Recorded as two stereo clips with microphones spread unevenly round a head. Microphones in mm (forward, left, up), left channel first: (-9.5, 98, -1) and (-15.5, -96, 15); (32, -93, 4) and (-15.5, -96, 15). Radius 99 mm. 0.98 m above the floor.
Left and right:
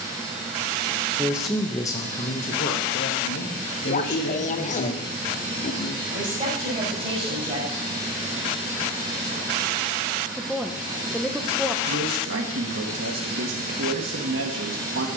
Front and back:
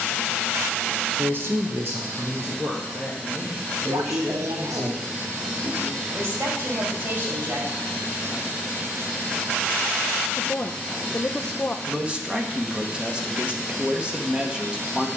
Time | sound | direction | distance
1.2 | a man speaking | 170° right | 0.9 m
3.9 | laughter | 140° left | 0.6 m
6.1 | a woman speaking | 150° right | 5 m
10.4 | a woman speaking | straight ahead | 0.6 m
11.9 | a man speaking | 105° right | 1.6 m